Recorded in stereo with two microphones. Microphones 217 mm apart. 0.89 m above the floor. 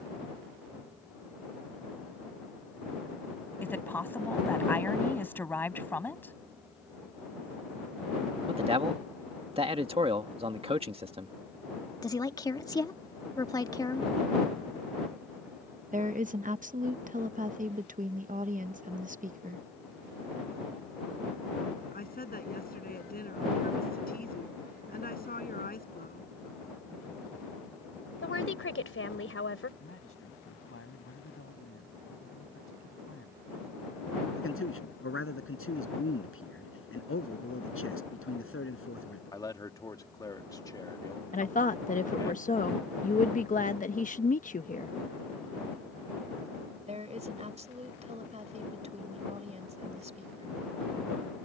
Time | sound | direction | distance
3.6 | a woman speaking | 10° left (ahead or behind) | ?
8.5 | a man speaking | 25° right (ahead or behind) | ?
12.0 | a woman speaking | 15° left (ahead or behind) | ?
15.9 | a woman speaking | 35° right (ahead or behind) | ?
21.9 | a woman speaking | 45° left (ahead or behind) | ?
28.2 | a woman speaking | 70° left (ahead or behind) | ?
29.8 | a man speaking | 85° left | ?
34.4 | a man speaking | 75° left (ahead or behind) | ?
39.3 | a man speaking | 15° left (ahead or behind) | ?
41.3 | a woman speaking | 35° left (ahead or behind) | ?
46.9 | a woman speaking | 30° right (ahead or behind) | ?